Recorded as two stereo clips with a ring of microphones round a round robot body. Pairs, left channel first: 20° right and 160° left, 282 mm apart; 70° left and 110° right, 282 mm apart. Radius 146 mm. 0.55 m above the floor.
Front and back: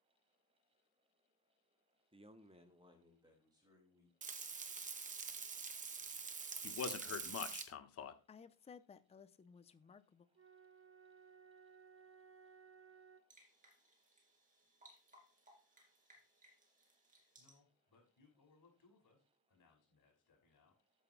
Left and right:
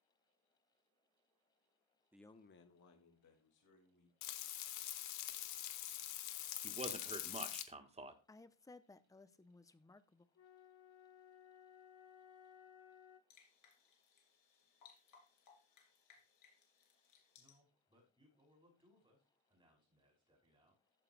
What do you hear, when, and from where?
2.1 s a man speaking: 175° right, 0.7 m; by 4.1 s 80° left, 3 m
4.2 s frying: 95° left, 1.0 m
6.6 s a man speaking: 50° right, 1.2 m
8.3 s a woman speaking: 5° left, 0.6 m
10.3 s a flute: 110° left, 0.8 m
13.3 s dripping: 95° left, 3 m
17.4 s a man speaking: 40° right, 5.5 m